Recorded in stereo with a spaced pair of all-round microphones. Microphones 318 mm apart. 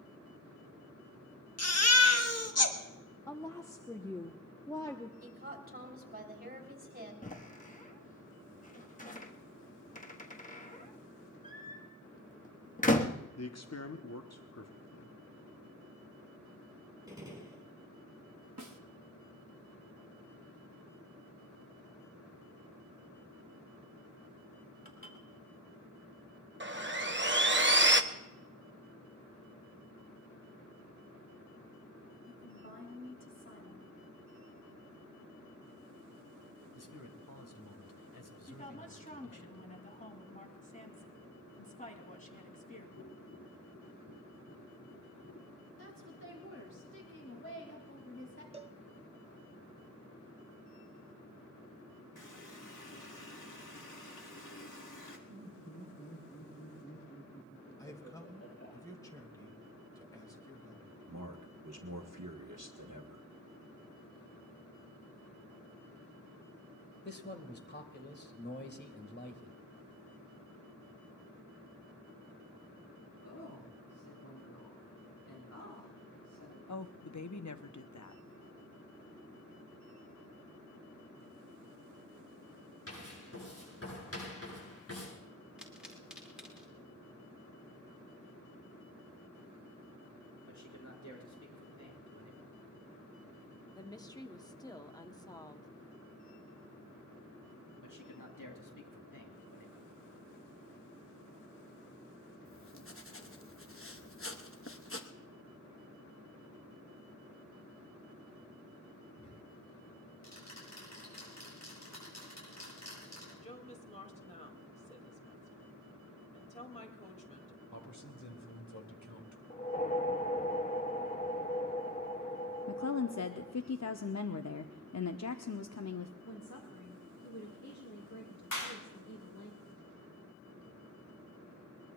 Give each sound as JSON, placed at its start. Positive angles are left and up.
{"t": 1.6, "sound": "a baby crying", "side_deg": 50, "distance_m": 1.3}
{"t": 3.3, "sound": "a woman speaking", "side_deg": 10, "distance_m": 0.8}
{"t": 5.2, "sound": "a woman speaking", "side_deg": -30, "distance_m": 3.5}
{"t": 7.2, "sound": "a door slam", "side_deg": 25, "distance_m": 1.2}
{"t": 13.4, "sound": "a man speaking", "side_deg": 55, "distance_m": 0.8}
{"t": 17.1, "sound": "a gunshot", "side_deg": -10, "distance_m": 6.0}
{"t": 18.6, "sound": "a snare drum", "side_deg": -60, "distance_m": 1.1}
{"t": 24.9, "sound": "dishes clattering", "side_deg": -30, "distance_m": 2.5}
{"t": 26.6, "sound": "sawing", "side_deg": -35, "distance_m": 0.8}
{"t": 32.3, "sound": "a woman speaking", "side_deg": 40, "distance_m": 4.5}
{"t": 36.7, "sound": "a man speaking", "side_deg": 80, "distance_m": 1.7}
{"t": 38.5, "sound": "a woman speaking", "side_deg": 25, "distance_m": 2.5}
{"t": 43.0, "sound": "tapping", "side_deg": 35, "distance_m": 9.5}
{"t": 45.8, "sound": "a woman speaking", "side_deg": 40, "distance_m": 2.5}
{"t": 48.5, "sound": "a cowbell", "side_deg": -20, "distance_m": 0.7}
{"t": 52.1, "sound": "a running tap", "side_deg": 70, "distance_m": 1.9}
{"t": 55.3, "sound": "laughter", "side_deg": 40, "distance_m": 3.0}
{"t": 57.8, "sound": "a man speaking", "side_deg": 10, "distance_m": 1.9}
{"t": 61.1, "sound": "a man speaking", "side_deg": -70, "distance_m": 1.1}
{"t": 67.0, "sound": "a man speaking", "side_deg": 30, "distance_m": 1.7}
{"t": 73.2, "sound": "a woman speaking", "side_deg": 50, "distance_m": 3.5}
{"t": 76.7, "sound": "a woman speaking", "side_deg": 60, "distance_m": 0.7}
{"t": 82.9, "sound": "writing", "side_deg": 50, "distance_m": 8.5}
{"t": 85.6, "sound": "a pop", "side_deg": -5, "distance_m": 2.5}
{"t": 90.5, "sound": "a man speaking", "side_deg": 60, "distance_m": 5.0}
{"t": 93.8, "sound": "a woman speaking", "side_deg": 10, "distance_m": 0.8}
{"t": 97.8, "sound": "a man speaking", "side_deg": 80, "distance_m": 3.0}
{"t": 102.5, "sound": "writing", "side_deg": 40, "distance_m": 1.0}
{"t": 109.2, "sound": "ticking", "side_deg": 55, "distance_m": 8.5}
{"t": 113.4, "sound": "a woman speaking", "side_deg": 20, "distance_m": 2.5}
{"t": 117.7, "sound": "a man speaking", "side_deg": 60, "distance_m": 2.0}
{"t": 119.5, "sound": "a whoosh", "side_deg": 25, "distance_m": 0.5}
{"t": 122.7, "sound": "a woman speaking", "side_deg": 55, "distance_m": 0.6}
{"t": 126.2, "sound": "a woman speaking", "side_deg": 55, "distance_m": 1.5}
{"t": 128.5, "sound": "a clap", "side_deg": 70, "distance_m": 5.0}